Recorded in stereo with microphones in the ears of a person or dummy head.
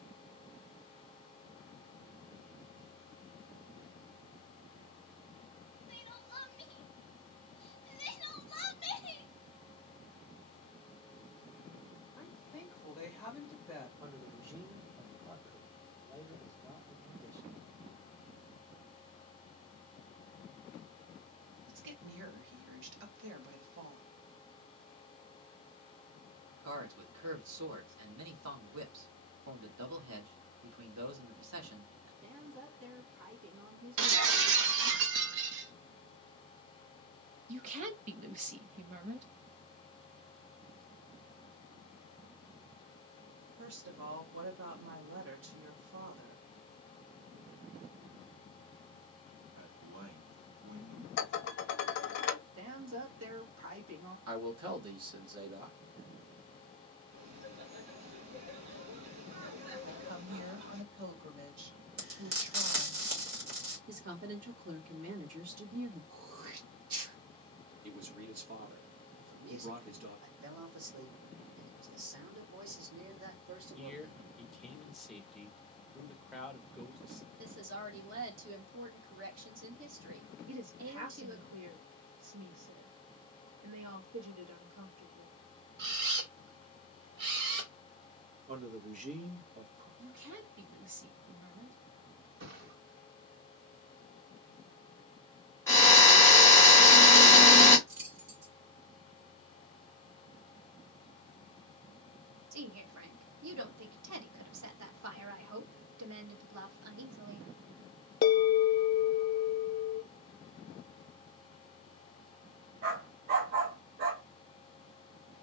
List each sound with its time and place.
5.9 s crying: 25° left (ahead or behind), 1.0 m
12.2 s a woman speaking: 5° left (ahead or behind), 1.4 m
14.0 s a man speaking: 15° right (ahead or behind), 1.3 m
21.7 s a woman speaking: 70° right (ahead or behind), 1.7 m
26.6 s a man speaking: 85° right, 1.6 m
32.2 s a woman speaking: 65° right (ahead or behind), 1.7 m
34.0 s breaking glass: 65° right (ahead or behind), 0.8 m
37.5 s a woman speaking: 40° right (ahead or behind), 0.9 m
43.6 s a woman speaking: 60° right (ahead or behind), 1.2 m
49.5 s a man speaking: 75° right (ahead or behind), 2.5 m
51.2 s dishes clattering: 60° left (ahead or behind), 0.6 m
52.5 s a woman speaking: 70° right (ahead or behind), 1.8 m
54.3 s a man speaking: 70° right (ahead or behind), 1.7 m
57.1 s laughter: 55° right (ahead or behind), 1.9 m
59.8 s a woman speaking: 75° right (ahead or behind), 2 m
62.0 s frying: 45° right (ahead or behind), 1.7 m
63.9 s a woman speaking: 60° right (ahead or behind), 1.8 m
66.1 s throat clearing: 70° right (ahead or behind), 1.4 m
67.8 s a man speaking: 40° right (ahead or behind), 1.9 m
69.2 s a man speaking: 80° right, 1.9 m
73.8 s a man speaking: centre (ahead or behind), 1.1 m
77.4 s a woman speaking: 65° right (ahead or behind), 1.6 m
80.5 s a woman speaking: 70° right (ahead or behind), 1.9 m
85.8 s a camera shutter: 60° right (ahead or behind), 2 m
88.5 s a man speaking: 35° right (ahead or behind), 1.1 m
90.0 s a woman speaking: 55° right (ahead or behind), 1.8 m
92.4 s a thud: 60° right (ahead or behind), 2.5 m
95.7 s a drill: 10° left (ahead or behind), 1.4 m
97.9 s keys jangling: 60° right (ahead or behind), 2.0 m
102.5 s a woman speaking: 85° right, 1.3 m
108.2 s a bell: 45° left (ahead or behind), 0.5 m
112.8 s a dog barking: 55° right (ahead or behind), 1.3 m